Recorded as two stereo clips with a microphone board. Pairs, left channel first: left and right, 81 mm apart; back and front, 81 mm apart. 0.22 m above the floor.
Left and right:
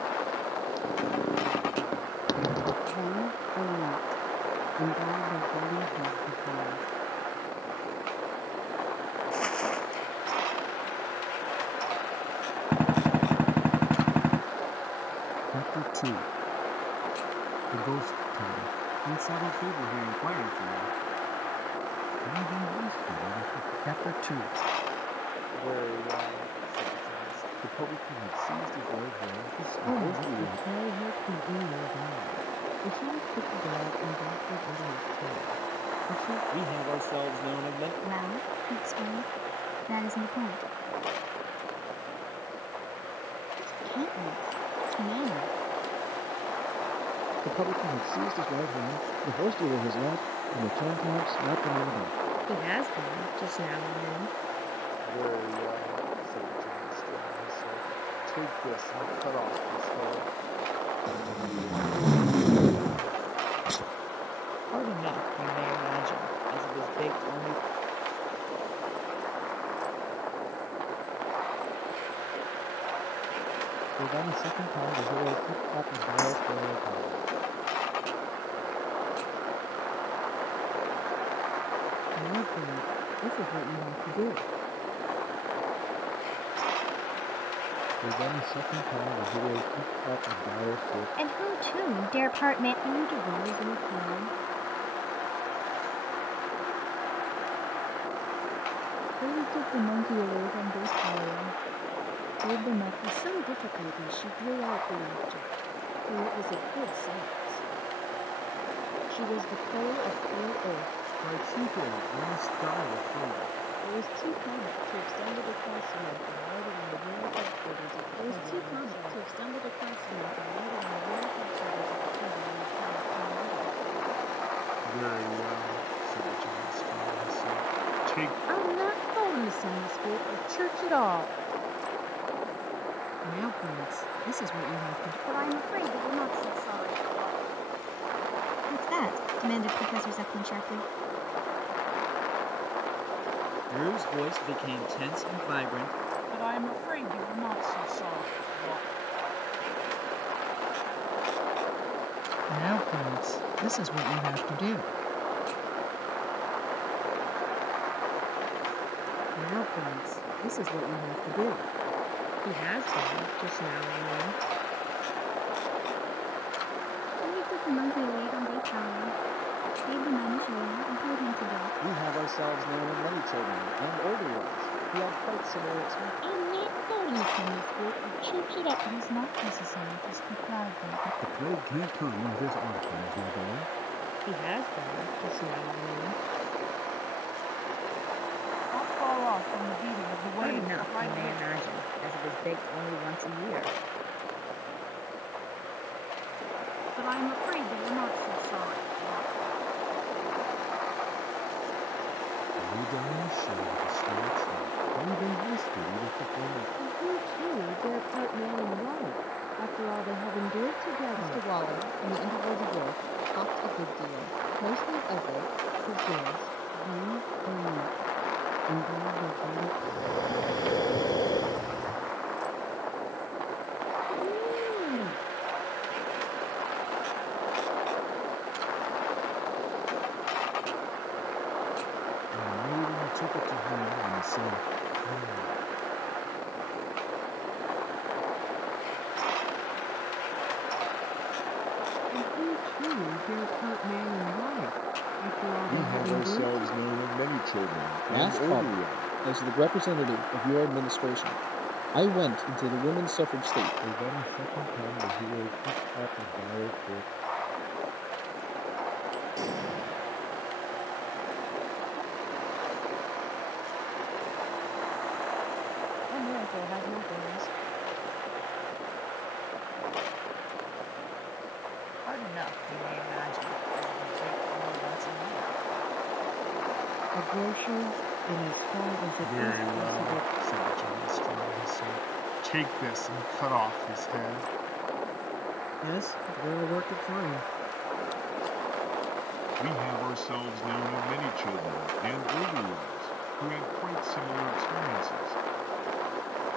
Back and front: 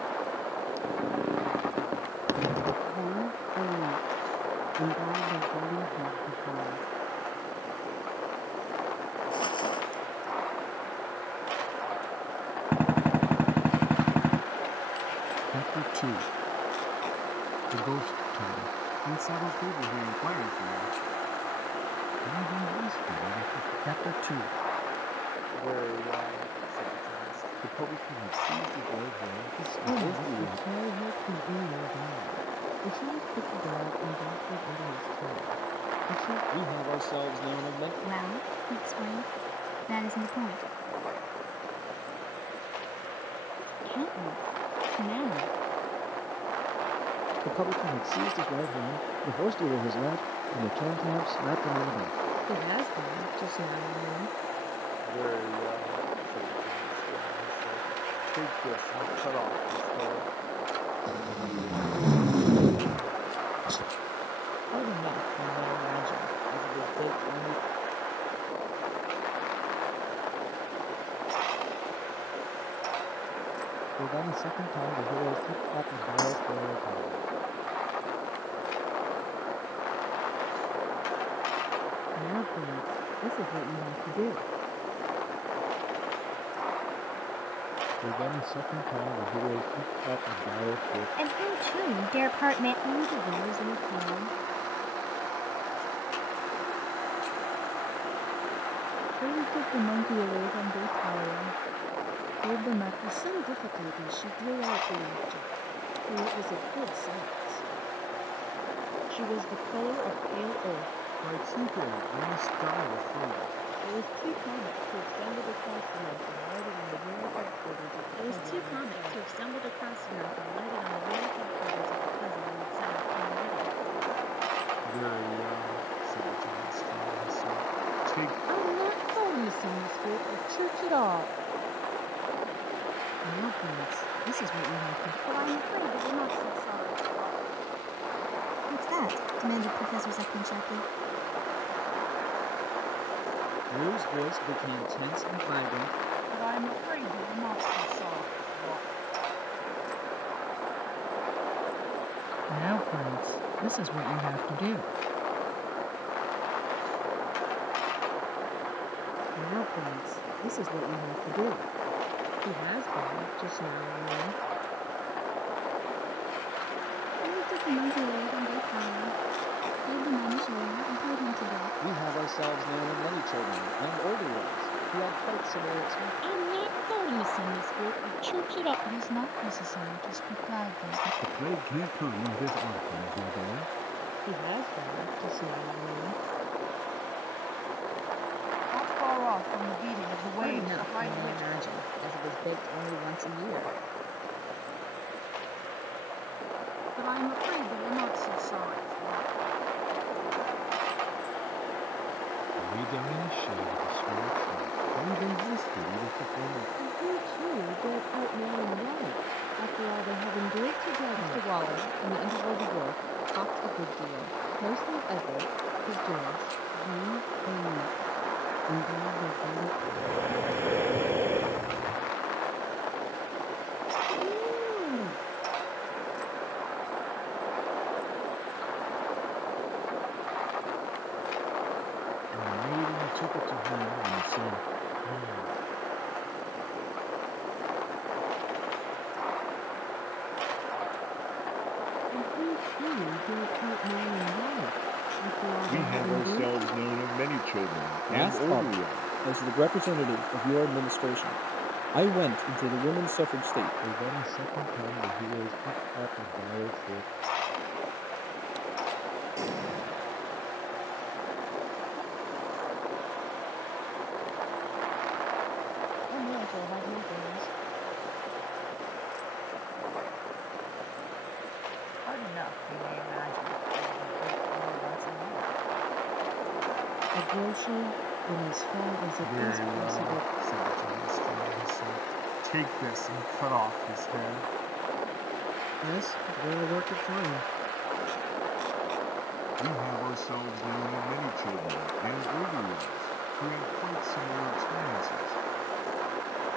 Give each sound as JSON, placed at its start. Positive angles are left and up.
{"t": 0.8, "sound": "a squeak", "azimuth_deg": 55}
{"t": 2.8, "sound": "a woman speaking", "azimuth_deg": 40}
{"t": 9.3, "sound": "crumpling", "azimuth_deg": 170}
{"t": 12.7, "sound": "a gunshot", "azimuth_deg": -45}
{"t": 15.5, "sound": "a man speaking", "azimuth_deg": 70}
{"t": 19.1, "sound": "a man speaking", "azimuth_deg": 135}
{"t": 22.2, "sound": "a man speaking", "azimuth_deg": -70}
{"t": 23.9, "sound": "a man speaking", "azimuth_deg": 35}
{"t": 25.6, "sound": "a man speaking", "azimuth_deg": 135}
{"t": 27.6, "sound": "a man speaking", "azimuth_deg": 125}
{"t": 29.6, "sound": "a woman speaking", "azimuth_deg": 165}
{"t": 36.5, "sound": "a man speaking", "azimuth_deg": -150}
{"t": 38.0, "sound": "a woman speaking", "azimuth_deg": -115}
{"t": 43.6, "sound": "a woman speaking", "azimuth_deg": -115}
{"t": 47.5, "sound": "a man speaking", "azimuth_deg": -95}
{"t": 52.5, "sound": "a woman speaking", "azimuth_deg": -10}
{"t": 55.0, "sound": "a man speaking", "azimuth_deg": 115}
{"t": 61.1, "sound": "tape being pulled", "azimuth_deg": -5}
{"t": 64.7, "sound": "a woman speaking", "azimuth_deg": -5}
{"t": 74.0, "sound": "a man speaking", "azimuth_deg": -135}
{"t": 76.2, "sound": "a thud", "azimuth_deg": 145}
{"t": 82.2, "sound": "a woman speaking", "azimuth_deg": 75}
{"t": 88.0, "sound": "a man speaking", "azimuth_deg": 75}
{"t": 91.2, "sound": "a woman speaking", "azimuth_deg": 40}
{"t": 92.8, "sound": "a woman speaking", "azimuth_deg": -20}
{"t": 99.2, "sound": "a woman speaking", "azimuth_deg": -80}
{"t": 103.0, "sound": "a woman speaking", "azimuth_deg": 15}
{"t": 109.1, "sound": "a woman speaking", "azimuth_deg": 75}
{"t": 111.2, "sound": "a man speaking", "azimuth_deg": 40}
{"t": 113.8, "sound": "a woman speaking", "azimuth_deg": 115}
{"t": 118.2, "sound": "a woman speaking", "azimuth_deg": -95}
{"t": 124.8, "sound": "a man speaking", "azimuth_deg": 170}
{"t": 128.5, "sound": "a woman speaking", "azimuth_deg": -10}
{"t": 133.2, "sound": "a woman speaking", "azimuth_deg": -175}
{"t": 135.3, "sound": "a woman speaking", "azimuth_deg": -35}
{"t": 138.7, "sound": "a woman speaking", "azimuth_deg": 15}
{"t": 143.7, "sound": "a man speaking", "azimuth_deg": -5}
{"t": 146.3, "sound": "a woman speaking", "azimuth_deg": -5}
{"t": 152.5, "sound": "a woman speaking", "azimuth_deg": 10}
{"t": 159.3, "sound": "a woman speaking", "azimuth_deg": -35}
{"t": 162.4, "sound": "a woman speaking", "azimuth_deg": 10}
{"t": 167.2, "sound": "a woman speaking", "azimuth_deg": 30}
{"t": 171.8, "sound": "a man speaking", "azimuth_deg": -140}
{"t": 176.2, "sound": "a woman speaking", "azimuth_deg": 85}
{"t": 178.8, "sound": "a woman speaking", "azimuth_deg": 100}
{"t": 181.2, "sound": "a man speaking", "azimuth_deg": -50}
{"t": 184.3, "sound": "a woman speaking", "azimuth_deg": -15}
{"t": 188.7, "sound": "a woman speaking", "azimuth_deg": 65}
{"t": 190.4, "sound": "a woman speaking", "azimuth_deg": -30}
{"t": 197.0, "sound": "a woman speaking", "azimuth_deg": -30}
{"t": 202.6, "sound": "a man speaking", "azimuth_deg": 110}
{"t": 204.9, "sound": "a man speaking", "azimuth_deg": 50}
{"t": 206.8, "sound": "a woman speaking", "azimuth_deg": -15}
{"t": 211.2, "sound": "a woman speaking", "azimuth_deg": 75}
{"t": 216.7, "sound": "a woman speaking", "azimuth_deg": -100}
{"t": 219.8, "sound": "breathing", "azimuth_deg": 55}
{"t": 224.1, "sound": "a cat meowing", "azimuth_deg": 75}
{"t": 232.3, "sound": "a man speaking", "azimuth_deg": 55}
{"t": 242.1, "sound": "a woman speaking", "azimuth_deg": -165}
{"t": 245.7, "sound": "a man speaking", "azimuth_deg": 65}
{"t": 248.1, "sound": "a man speaking", "azimuth_deg": -60}
{"t": 253.8, "sound": "a man speaking", "azimuth_deg": 25}
{"t": 259.4, "sound": "an explosion", "azimuth_deg": -50}
{"t": 266.1, "sound": "a woman speaking", "azimuth_deg": 180}
{"t": 272.1, "sound": "a woman speaking", "azimuth_deg": 170}
{"t": 277.1, "sound": "a woman speaking", "azimuth_deg": 20}
{"t": 279.2, "sound": "a man speaking", "azimuth_deg": 0}
{"t": 285.8, "sound": "a man speaking", "azimuth_deg": 40}
{"t": 289.6, "sound": "a man speaking", "azimuth_deg": -165}